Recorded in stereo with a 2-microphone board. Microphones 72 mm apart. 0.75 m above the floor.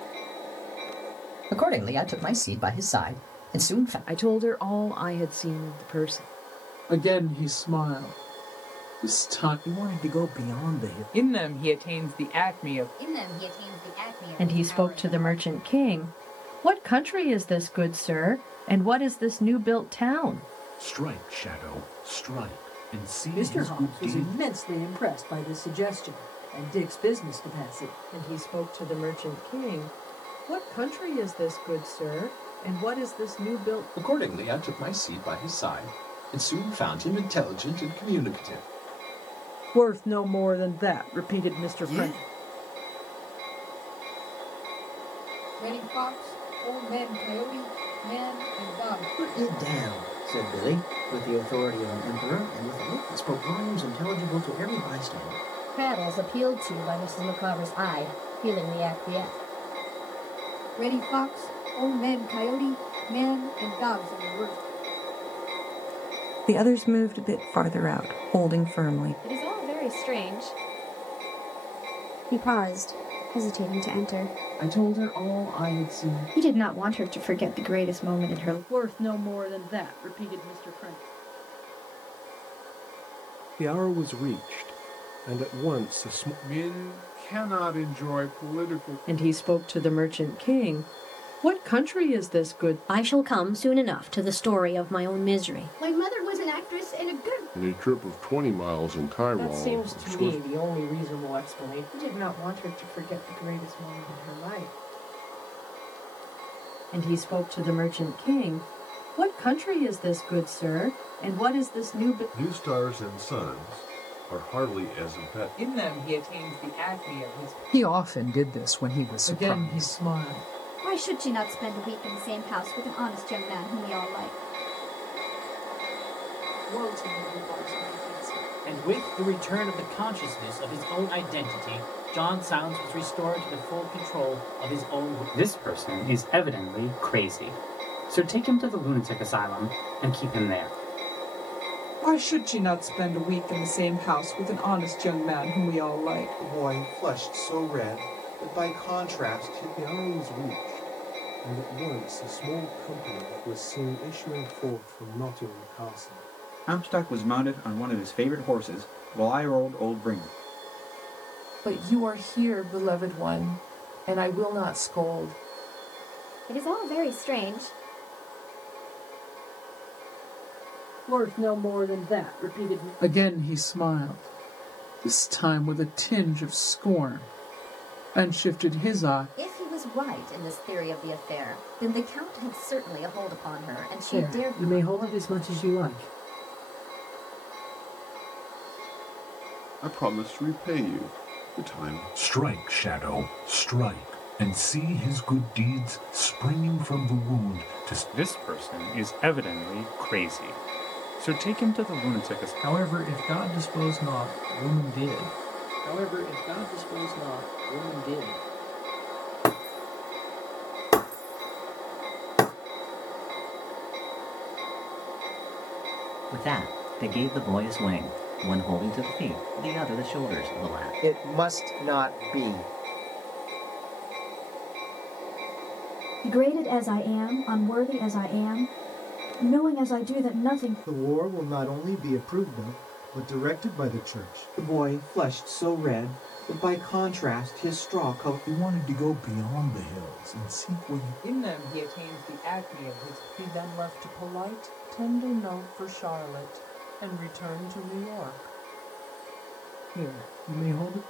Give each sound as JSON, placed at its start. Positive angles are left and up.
{"t": 1.5, "sound": "a man speaking", "side_deg": -45, "distance_m": 1.2}
{"t": 4.1, "sound": "a woman speaking", "side_deg": 15, "distance_m": 0.7}
{"t": 6.9, "sound": "a woman speaking", "side_deg": 55, "distance_m": 1.7}
{"t": 9.7, "sound": "a man speaking", "side_deg": 40, "distance_m": 1.1}
{"t": 11.1, "sound": "a woman speaking", "side_deg": 20, "distance_m": 0.7}
{"t": 13.0, "sound": "a woman speaking", "side_deg": 60, "distance_m": 3.5}
{"t": 14.4, "sound": "a woman speaking", "side_deg": -15, "distance_m": 0.8}
{"t": 20.8, "sound": "a man speaking", "side_deg": 5, "distance_m": 1.5}
{"t": 23.4, "sound": "a woman speaking", "side_deg": 45, "distance_m": 1.7}
{"t": 28.1, "sound": "a woman speaking", "side_deg": 45, "distance_m": 1.7}
{"t": 34.0, "sound": "a man speaking", "side_deg": 60, "distance_m": 2.0}
{"t": 39.8, "sound": "a woman speaking", "side_deg": 40, "distance_m": 0.5}
{"t": 41.8, "sound": "a man speaking", "side_deg": 0, "distance_m": 1.2}
{"t": 45.6, "sound": "a woman speaking", "side_deg": 65, "distance_m": 2.5}
{"t": 49.2, "sound": "a man speaking", "side_deg": 65, "distance_m": 1.7}
{"t": 55.8, "sound": "a woman speaking", "side_deg": -25, "distance_m": 0.8}
{"t": 60.8, "sound": "a woman speaking", "side_deg": 40, "distance_m": 2.0}
{"t": 66.5, "sound": "a woman speaking", "side_deg": 30, "distance_m": 0.7}
{"t": 69.2, "sound": "a woman speaking", "side_deg": 5, "distance_m": 1.1}
{"t": 72.3, "sound": "a woman speaking", "side_deg": 45, "distance_m": 0.9}
{"t": 74.6, "sound": "a woman speaking", "side_deg": 55, "distance_m": 1.3}
{"t": 76.4, "sound": "a woman speaking", "side_deg": 0, "distance_m": 0.9}
{"t": 78.7, "sound": "a woman speaking", "side_deg": -15, "distance_m": 0.8}
{"t": 83.6, "sound": "a man speaking", "side_deg": -20, "distance_m": 0.5}
{"t": 86.4, "sound": "a man speaking", "side_deg": 0, "distance_m": 0.8}
{"t": 89.1, "sound": "a woman speaking", "side_deg": 0, "distance_m": 0.9}
{"t": 92.9, "sound": "a woman speaking", "side_deg": 5, "distance_m": 0.9}
{"t": 95.8, "sound": "a woman speaking", "side_deg": 55, "distance_m": 2.5}
{"t": 97.5, "sound": "a man speaking", "side_deg": -5, "distance_m": 0.5}
{"t": 99.4, "sound": "a woman speaking", "side_deg": 40, "distance_m": 2.5}
{"t": 101.9, "sound": "a woman speaking", "side_deg": 60, "distance_m": 2.5}
{"t": 106.9, "sound": "a woman speaking", "side_deg": 35, "distance_m": 2.5}
{"t": 112.3, "sound": "a man speaking", "side_deg": 25, "distance_m": 1.9}
{"t": 115.6, "sound": "a woman speaking", "side_deg": 40, "distance_m": 3.0}
{"t": 117.7, "sound": "a woman speaking", "side_deg": 50, "distance_m": 0.6}
{"t": 119.3, "sound": "a woman speaking", "side_deg": 45, "distance_m": 2.5}
{"t": 120.8, "sound": "a woman speaking", "side_deg": 10, "distance_m": 1.3}
{"t": 126.7, "sound": "a woman speaking", "side_deg": 55, "distance_m": 3.0}
{"t": 128.7, "sound": "a man speaking", "side_deg": 35, "distance_m": 1.8}
{"t": 135.3, "sound": "a man speaking", "side_deg": 60, "distance_m": 1.8}
{"t": 142.0, "sound": "a woman speaking", "side_deg": 55, "distance_m": 1.9}
{"t": 146.4, "sound": "a man speaking", "side_deg": 60, "distance_m": 3.0}
{"t": 149.8, "sound": "a man speaking", "side_deg": 60, "distance_m": 2.0}
{"t": 156.7, "sound": "a man speaking", "side_deg": 15, "distance_m": 1.0}
{"t": 161.7, "sound": "a woman speaking", "side_deg": -40, "distance_m": 1.0}
{"t": 166.5, "sound": "a woman speaking", "side_deg": 30, "distance_m": 1.2}
{"t": 171.1, "sound": "a woman speaking", "side_deg": 50, "distance_m": 1.5}
{"t": 173.0, "sound": "a woman speaking", "side_deg": 50, "distance_m": 0.9}
{"t": 179.4, "sound": "a woman speaking", "side_deg": -45, "distance_m": 1.0}
{"t": 184.1, "sound": "a man speaking", "side_deg": 35, "distance_m": 1.4}
{"t": 189.8, "sound": "a man speaking", "side_deg": 0, "distance_m": 0.7}
{"t": 192.2, "sound": "a man speaking", "side_deg": 35, "distance_m": 1.9}
{"t": 198.1, "sound": "a man speaking", "side_deg": 5, "distance_m": 0.5}
{"t": 202.6, "sound": "a man speaking", "side_deg": 35, "distance_m": 2.5}
{"t": 205.8, "sound": "a man speaking", "side_deg": 25, "distance_m": 1.1}
{"t": 209.4, "sound": "breaking glass", "side_deg": 55, "distance_m": 1.7}
{"t": 216.3, "sound": "a man speaking", "side_deg": -10, "distance_m": 1.1}
{"t": 221.0, "sound": "a woman speaking", "side_deg": -55, "distance_m": 0.6}
{"t": 226.2, "sound": "a woman speaking", "side_deg": 65, "distance_m": 1.3}
{"t": 230.9, "sound": "a man speaking", "side_deg": -50, "distance_m": 1.1}
{"t": 234.6, "sound": "a man speaking", "side_deg": 65, "distance_m": 1.9}
{"t": 238.5, "sound": "a man speaking", "side_deg": 40, "distance_m": 1.4}
{"t": 241.2, "sound": "a woman speaking", "side_deg": 50, "distance_m": 1.9}
{"t": 243.4, "sound": "a woman speaking", "side_deg": -50, "distance_m": 1.1}
{"t": 249.9, "sound": "a man speaking", "side_deg": 30, "distance_m": 0.9}